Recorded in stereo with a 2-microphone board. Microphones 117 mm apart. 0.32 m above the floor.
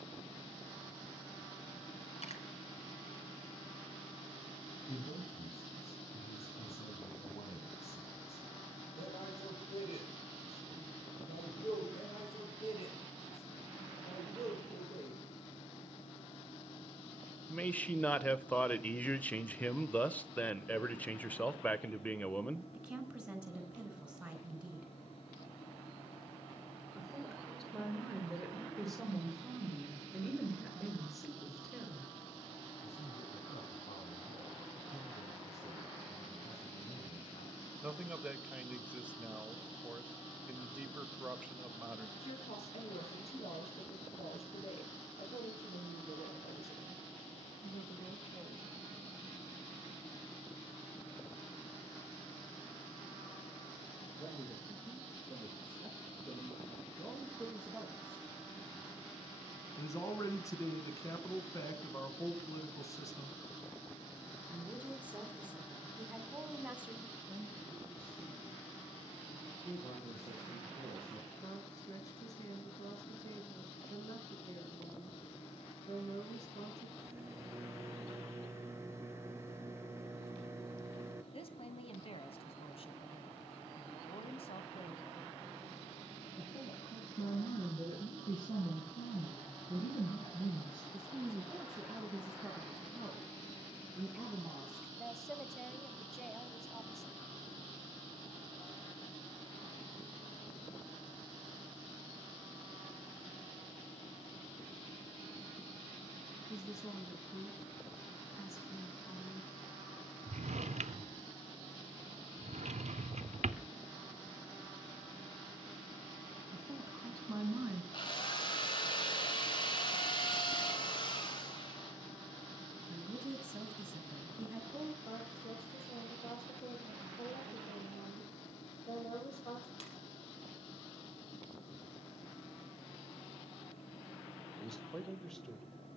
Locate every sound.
2.2 s cutlery clinking: 65° left (ahead or behind), 2.5 m
4.9 s a man speaking: 60° left (ahead or behind), 2.5 m
9.0 s a man speaking: 60° left (ahead or behind), 9 m
11.9 s a man speaking: 55° left (ahead or behind), 7 m
17.5 s a man speaking: 15° left (ahead or behind), 0.8 m
22.7 s a woman speaking: 10° right (ahead or behind), 4 m
26.9 s a woman speaking: centre (ahead or behind), 6.5 m
32.8 s a man speaking: 70° left (ahead or behind), 3 m
37.8 s a man speaking: 10° right (ahead or behind), 1.1 m
42.2 s a woman speaking: 60° left (ahead or behind), 4.5 m
47.6 s a woman speaking: 50° left (ahead or behind), 8.5 m
54.1 s a man speaking: 25° left (ahead or behind), 4 m
59.8 s a man speaking: 30° left (ahead or behind), 3 m
64.5 s a woman speaking: 10° right (ahead or behind), 2.5 m
67.1 s a woman speaking: 5° left (ahead or behind), 3.5 m
69.7 s a man speaking: 40° left (ahead or behind), 4 m
71.4 s a woman speaking: 35° left (ahead or behind), 5 m
77.0 s a microwave: 25° right (ahead or behind), 0.8 m
81.3 s a woman speaking: 55° left (ahead or behind), 2 m
86.4 s a woman speaking: 40° left (ahead or behind), 5 m
90.9 s a woman speaking: 5° right (ahead or behind), 6.5 m
95.0 s a woman speaking: 5° left (ahead or behind), 1.5 m
106.5 s a woman speaking: 25° left (ahead or behind), 4 m
110.3 s a drawer: 80° right, 0.9 m
116.5 s a woman speaking: 25° right (ahead or behind), 3 m
117.9 s a drill: 45° left (ahead or behind), 1.9 m
122.9 s a woman speaking: 20° right (ahead or behind), 3 m
125.0 s a woman speaking: 45° left (ahead or behind), 10 m
129.8 s a ringtone: 55° left (ahead or behind), 5 m
134.6 s a man speaking: 5° left (ahead or behind), 1.3 m